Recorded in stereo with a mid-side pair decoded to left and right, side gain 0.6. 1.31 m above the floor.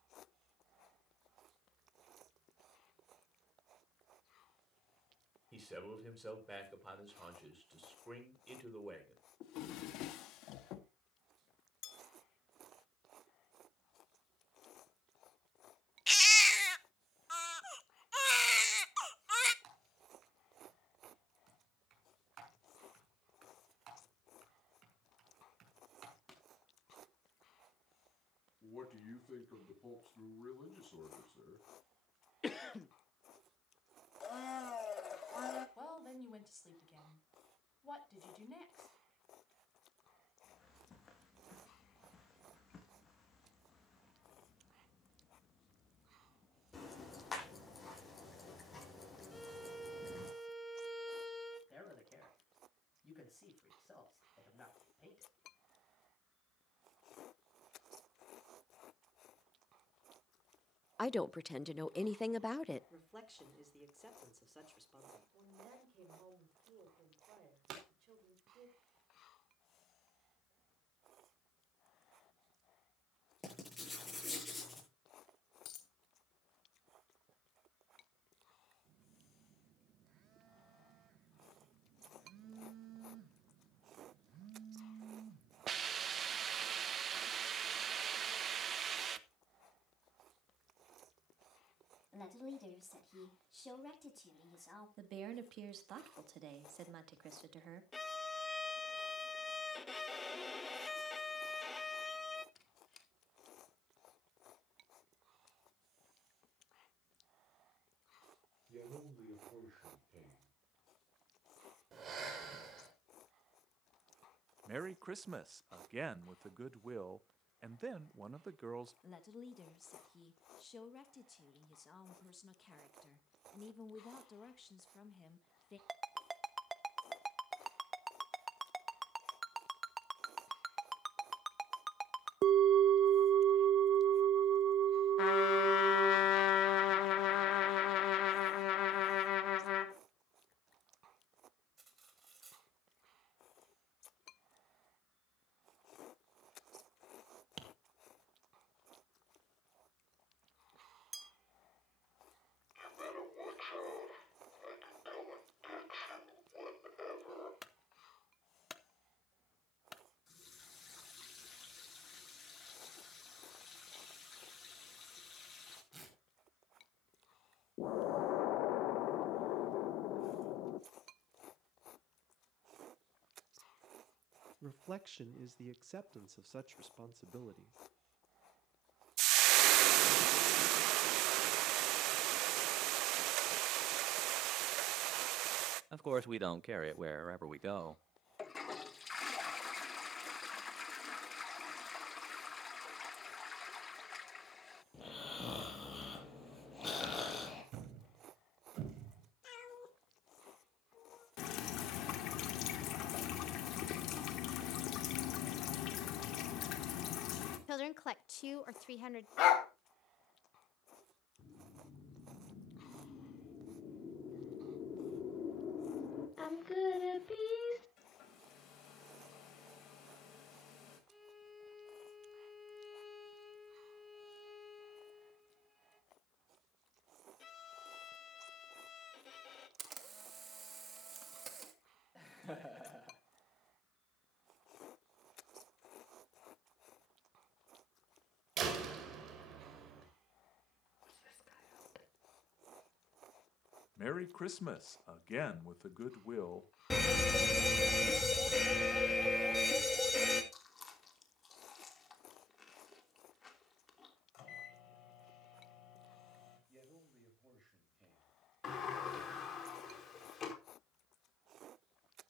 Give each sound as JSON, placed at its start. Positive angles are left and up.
{"t": 5.5, "sound": "a man speaking", "azimuth_deg": -10, "distance_m": 6.0}
{"t": 9.4, "sound": "a drawer", "azimuth_deg": 70, "distance_m": 1.5}
{"t": 11.8, "sound": "a bell", "azimuth_deg": 55, "distance_m": 0.7}
{"t": 16.1, "sound": "a baby crying", "azimuth_deg": 0, "distance_m": 0.7}
{"t": 19.6, "sound": "typing on a keyboard", "azimuth_deg": -45, "distance_m": 6.5}
{"t": 26.3, "sound": "a pop", "azimuth_deg": 5, "distance_m": 6.0}
{"t": 28.6, "sound": "a man speaking", "azimuth_deg": 15, "distance_m": 8.5}
{"t": 32.4, "sound": "a cough", "azimuth_deg": 20, "distance_m": 1.4}
{"t": 34.2, "sound": "a blender", "azimuth_deg": 35, "distance_m": 2.0}
{"t": 35.8, "sound": "a woman speaking", "azimuth_deg": 15, "distance_m": 6.5}
{"t": 40.4, "sound": "footsteps", "azimuth_deg": 30, "distance_m": 5.0}
{"t": 46.7, "sound": "ticking", "azimuth_deg": 20, "distance_m": 9.5}
{"t": 49.3, "sound": "a violin", "azimuth_deg": 0, "distance_m": 1.5}
{"t": 51.7, "sound": "a man speaking", "azimuth_deg": 15, "distance_m": 8.5}
{"t": 61.0, "sound": "a woman speaking", "azimuth_deg": 5, "distance_m": 0.6}
{"t": 62.9, "sound": "a man speaking", "azimuth_deg": -5, "distance_m": 3.5}
{"t": 65.3, "sound": "a woman speaking", "azimuth_deg": -55, "distance_m": 5.0}
{"t": 67.7, "sound": "a pop", "azimuth_deg": -55, "distance_m": 4.5}
{"t": 73.4, "sound": "writing", "azimuth_deg": 10, "distance_m": 9.0}
{"t": 75.7, "sound": "a dropped coin", "azimuth_deg": 60, "distance_m": 3.0}
{"t": 78.8, "sound": "a phone buzzing", "azimuth_deg": -55, "distance_m": 1.7}
{"t": 85.7, "sound": "a hiss", "azimuth_deg": -45, "distance_m": 1.1}
{"t": 92.1, "sound": "a woman speaking", "azimuth_deg": 10, "distance_m": 10.0}
{"t": 95.0, "sound": "a woman speaking", "azimuth_deg": -60, "distance_m": 2.5}
{"t": 97.9, "sound": "a violin", "azimuth_deg": 15, "distance_m": 0.9}
{"t": 102.5, "sound": "a squeak", "azimuth_deg": 35, "distance_m": 2.0}
{"t": 108.7, "sound": "a man speaking", "azimuth_deg": -50, "distance_m": 5.5}
{"t": 111.9, "sound": "breathing", "azimuth_deg": -45, "distance_m": 6.0}
{"t": 114.7, "sound": "a man speaking", "azimuth_deg": -25, "distance_m": 0.6}
{"t": 119.0, "sound": "a woman speaking", "azimuth_deg": 25, "distance_m": 1.8}
{"t": 125.9, "sound": "a ringtone", "azimuth_deg": -15, "distance_m": 0.8}
{"t": 132.4, "sound": "a bell", "azimuth_deg": -50, "distance_m": 0.6}
{"t": 135.2, "sound": "a trumpet", "azimuth_deg": 60, "distance_m": 1.6}
{"t": 141.8, "sound": "cutlery clinking", "azimuth_deg": -25, "distance_m": 4.0}
{"t": 147.6, "sound": "tapping", "azimuth_deg": -45, "distance_m": 2.0}
{"t": 151.1, "sound": "a bell", "azimuth_deg": -15, "distance_m": 1.1}
{"t": 152.8, "sound": "laughter", "azimuth_deg": 15, "distance_m": 7.5}
{"t": 157.6, "sound": "a clunk", "azimuth_deg": 15, "distance_m": 1.0}
{"t": 160.3, "sound": "a running tap", "azimuth_deg": 30, "distance_m": 9.5}
{"t": 165.9, "sound": "tearing paper", "azimuth_deg": -15, "distance_m": 6.0}
{"t": 167.8, "sound": "an explosion", "azimuth_deg": 65, "distance_m": 1.1}
{"t": 174.6, "sound": "a man speaking", "azimuth_deg": -40, "distance_m": 0.7}
{"t": 179.2, "sound": "frying", "azimuth_deg": -70, "distance_m": 0.5}
{"t": 185.9, "sound": "a man speaking", "azimuth_deg": -40, "distance_m": 0.5}
{"t": 188.4, "sound": "a toilet flushing", "azimuth_deg": 20, "distance_m": 0.5}
{"t": 194.9, "sound": "snoring", "azimuth_deg": 20, "distance_m": 5.5}
{"t": 197.7, "sound": "a thud", "azimuth_deg": -60, "distance_m": 3.5}
{"t": 199.4, "sound": "a cat meowing", "azimuth_deg": 55, "distance_m": 2.0}
{"t": 201.4, "sound": "dripping", "azimuth_deg": 65, "distance_m": 2.5}
{"t": 207.7, "sound": "a woman speaking", "azimuth_deg": 60, "distance_m": 0.7}
{"t": 209.4, "sound": "a dog barking", "azimuth_deg": 65, "distance_m": 3.0}
{"t": 211.4, "sound": "a whoosh", "azimuth_deg": 40, "distance_m": 4.0}
{"t": 216.4, "sound": "singing", "azimuth_deg": 25, "distance_m": 1.0}
{"t": 218.0, "sound": "a hair dryer", "azimuth_deg": 55, "distance_m": 8.5}
{"t": 221.1, "sound": "a violin", "azimuth_deg": 0, "distance_m": 1.8}
{"t": 227.4, "sound": "a violin", "azimuth_deg": 40, "distance_m": 1.6}
{"t": 229.8, "sound": "a camera shutter", "azimuth_deg": -40, "distance_m": 2.5}
{"t": 232.2, "sound": "laughter", "azimuth_deg": -5, "distance_m": 2.0}
{"t": 238.6, "sound": "a door slam", "azimuth_deg": -50, "distance_m": 5.0}
{"t": 241.1, "sound": "whispering", "azimuth_deg": 45, "distance_m": 2.5}
{"t": 244.0, "sound": "a man speaking", "azimuth_deg": 40, "distance_m": 1.5}
{"t": 246.9, "sound": "an alarm", "azimuth_deg": 10, "distance_m": 3.0}
{"t": 250.5, "sound": "chewing", "azimuth_deg": 25, "distance_m": 3.0}
{"t": 254.3, "sound": "a microwave", "azimuth_deg": 55, "distance_m": 5.0}
{"t": 256.7, "sound": "a man speaking", "azimuth_deg": -15, "distance_m": 8.5}
{"t": 258.6, "sound": "a sliding door", "azimuth_deg": 40, "distance_m": 5.0}